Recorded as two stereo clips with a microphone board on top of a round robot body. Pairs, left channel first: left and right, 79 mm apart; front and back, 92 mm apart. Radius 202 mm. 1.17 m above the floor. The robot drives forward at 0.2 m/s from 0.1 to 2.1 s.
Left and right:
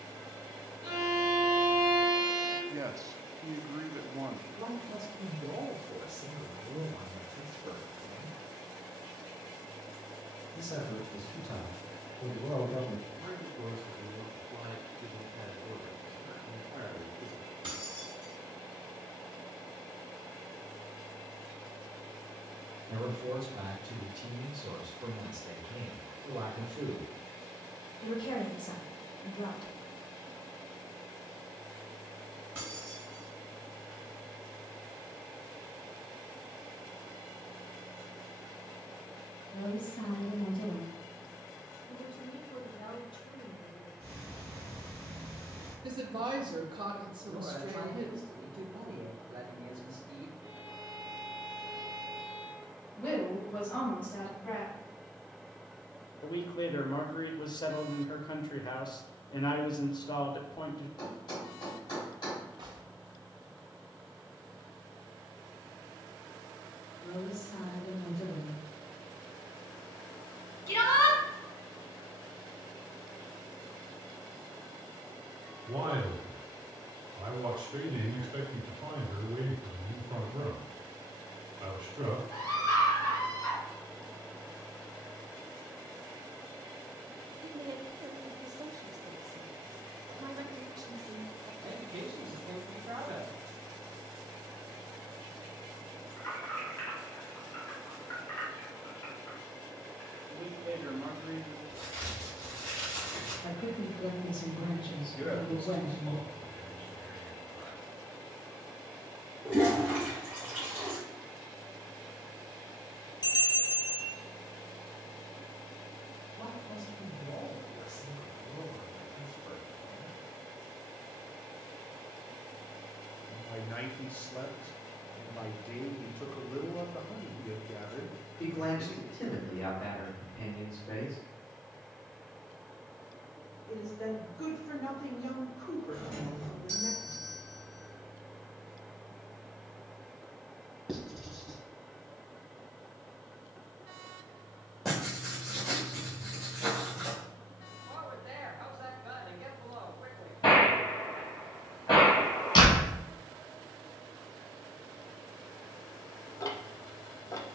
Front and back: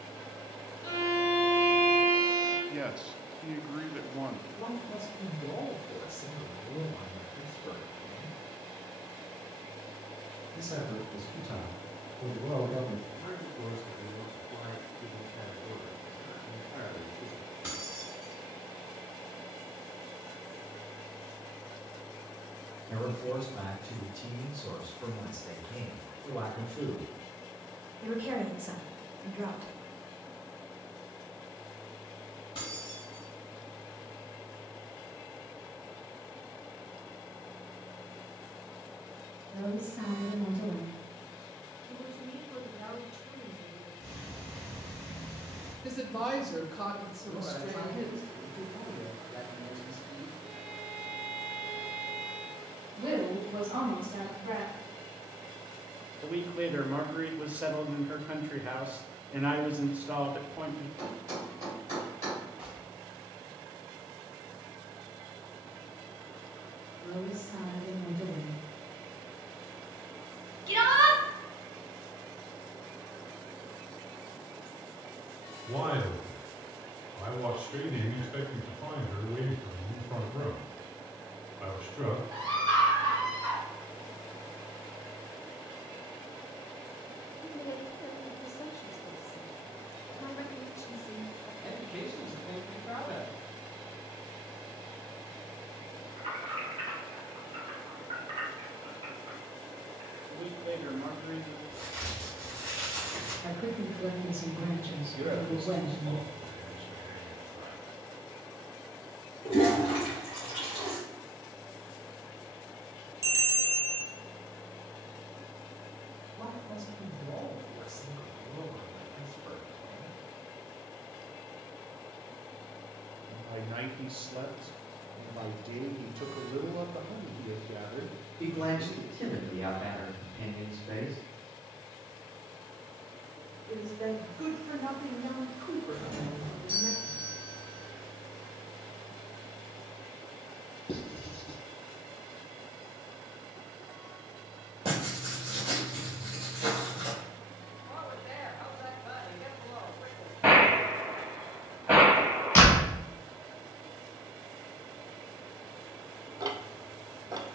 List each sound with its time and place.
0.8 s a violin: 60° right, 1.4 m; by 2.6 s 70° right, 1.3 m
2.7 s a man speaking: 105° right, 0.6 m
4.6 s a man speaking: 60° right, 0.6 m
10.5 s a man speaking: 135° left, 2 m
13.1 s a man speaking: 60° right, 1.6 m
17.6 s keys jangling: 110° right, 1.6 m
22.9 s a man speaking: 85° right, 1.1 m
28.0 s a woman speaking: 110° left, 0.9 m
32.5 s keys jangling: 30° right, 0.5 m
39.5 s a woman speaking: 105° left, 1.3 m
41.9 s a woman speaking: 100° left, 1.5 m
44.0 s ticking: 115° left, 2.5 m
45.8 s a woman speaking: 90° right, 1.1 m
47.3 s a man speaking: 85° right, 1.0 m
50.4 s a violin: 100° left, 0.9 m
53.0 s a woman speaking: 160° left, 1.5 m
56.2 s a man speaking: 110° left, 0.9 m
61.0 s a thud: 130° left, 2 m
62.6 s a gunshot: 100° right, 1.1 m
67.0 s a woman speaking: 130° left, 2 m
70.7 s a shout: 140° left, 2.5 m
75.7 s a man speaking: 105° right, 1.5 m
82.3 s a scream: 135° left, 2.5 m
87.4 s a woman speaking: 55° right, 0.8 m
91.6 s a man speaking: 95° right, 0.8 m
96.2 s keys jangling: 150° left, 0.9 m
100.3 s a man speaking: 150° right, 0.7 m
101.7 s a crack: 125° left, 1.9 m
103.4 s a woman speaking: 115° left, 1.4 m
105.2 s a man speaking: 160° left, 0.6 m
109.5 s a toilet flushing: 20° right, 0.5 m
113.2 s a bell: 120° left, 0.8 m
116.3 s a man speaking: 130° left, 2.5 m
123.3 s a man speaking: 160° left, 0.6 m
128.4 s a man speaking: 140° left, 1.7 m
133.7 s a woman speaking: 135° left, 1.7 m
135.9 s a doorbell: 165° left, 1.5 m
140.9 s writing: 5° right, 0.5 m
144.8 s writing: 175° left, 1.2 m
147.9 s a woman speaking: 105° right, 1.5 m
150.4 s a gunshot: 110° left, 1.8 m
152.6 s a door slam: 70° left, 0.7 m
156.4 s ticking: 135° left, 0.5 m